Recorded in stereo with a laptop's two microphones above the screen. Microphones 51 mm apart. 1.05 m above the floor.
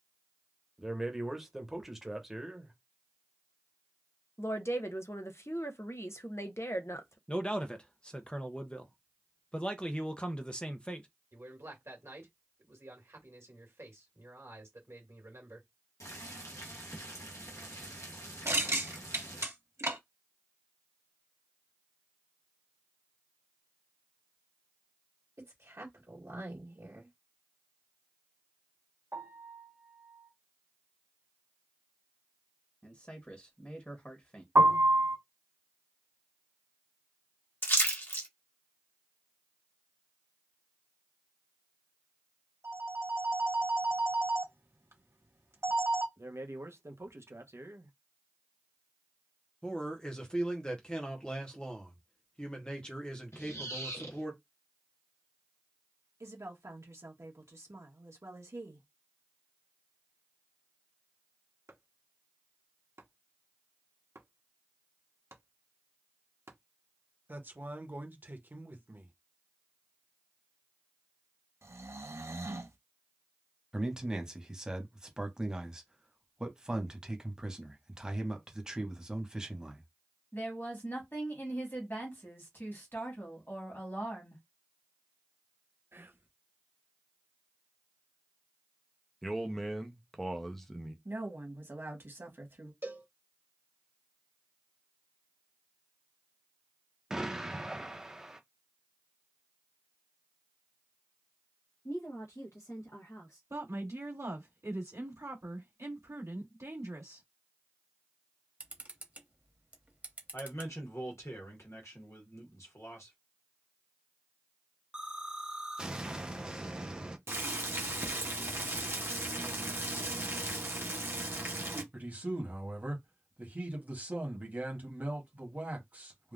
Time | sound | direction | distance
0.8 | a man speaking | 5° right (ahead or behind) | 1.1 m
4.4 | a woman speaking | 60° left (ahead or behind) | 0.5 m
7.3 | a man speaking | 20° left (ahead or behind) | 0.5 m
11.3 | a man speaking | 65° right (ahead or behind) | 1.8 m
16.0 | boiling | 70° left (ahead or behind) | 1.2 m
18.4 | crushing | 70° right (ahead or behind) | 1.7 m
25.4 | a woman speaking | 60° right (ahead or behind) | 1.6 m
29.1 | a piano | 65° right (ahead or behind) | 1.4 m
32.8 | a man speaking | 30° left (ahead or behind) | 1.1 m
34.5 | a piano | 55° right (ahead or behind) | 1.7 m
37.6 | a splash | 45° left (ahead or behind) | 1.0 m
42.6 | a phone ringing | 55° right (ahead or behind) | 1.3 m
46.2 | a man speaking | 60° right (ahead or behind) | 0.7 m
49.6 | a man speaking | 20° left (ahead or behind) | 0.9 m
53.3 | a squeak | 65° left (ahead or behind) | 0.8 m
56.2 | a woman speaking | 70° right (ahead or behind) | 1.2 m
61.7 | chopping | 60° right (ahead or behind) | 0.9 m
67.3 | a man speaking | 40° right (ahead or behind) | 0.9 m
71.6 | snoring | 60° right (ahead or behind) | 0.5 m
73.7 | a man speaking | 15° right (ahead or behind) | 1.1 m
80.3 | a woman speaking | 45° left (ahead or behind) | 1.3 m
85.9 | whispering | 50° right (ahead or behind) | 0.6 m
89.2 | a man speaking | 5° left (ahead or behind) | 0.7 m
91.0 | a woman speaking | 45° right (ahead or behind) | 1.3 m
92.8 | a cowbell | 45° right (ahead or behind) | 1.3 m
97.1 | an explosion | 10° right (ahead or behind) | 0.7 m
101.8 | a woman speaking | 75° left (ahead or behind) | 0.8 m
103.5 | a woman speaking | 80° right | 1.7 m
108.6 | a camera shutter | 30° right (ahead or behind) | 1.0 m
110.3 | a man speaking | 65° left (ahead or behind) | 1.1 m
114.9 | an explosion | 15° right (ahead or behind) | 0.6 m
117.3 | boiling | 50° right (ahead or behind) | 0.8 m
121.9 | a man speaking | 30° right (ahead or behind) | 1.1 m